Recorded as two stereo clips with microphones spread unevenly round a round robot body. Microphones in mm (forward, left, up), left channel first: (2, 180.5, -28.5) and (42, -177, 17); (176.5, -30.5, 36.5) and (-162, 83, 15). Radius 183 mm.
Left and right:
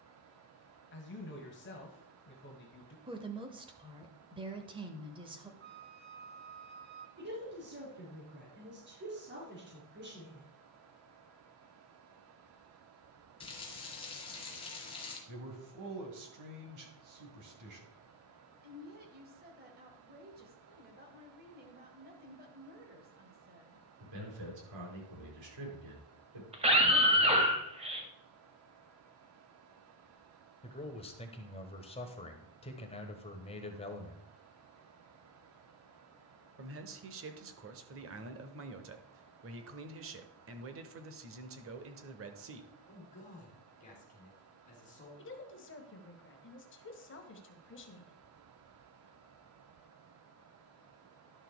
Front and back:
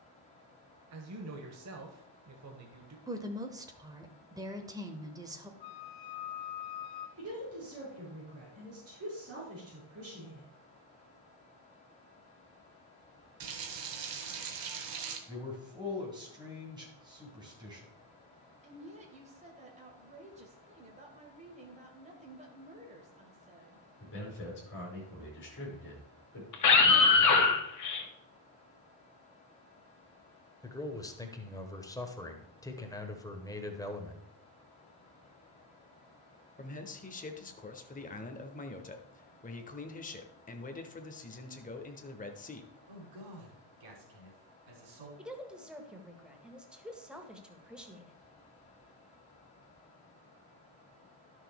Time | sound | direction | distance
0.9 | a man speaking | 140° left | 1.3 m
3.1 | a woman speaking | 155° right | 1.0 m
5.6 | a flute | 20° right | 1.0 m
7.2 | a woman speaking | 140° right | 5 m
13.4 | a running tap | 165° left | 1.5 m
15.3 | a man speaking | 125° right | 2.5 m
18.6 | a woman speaking | 145° right | 1.7 m
24.0 | a man speaking | 80° right | 5 m
26.5 | a scream | 10° right | 1.9 m
30.6 | a man speaking | 60° left | 1.1 m
36.6 | a man speaking | 70° right | 1.0 m
42.9 | a man speaking | 165° left | 3.5 m
45.2 | a woman speaking | 80° left | 1.4 m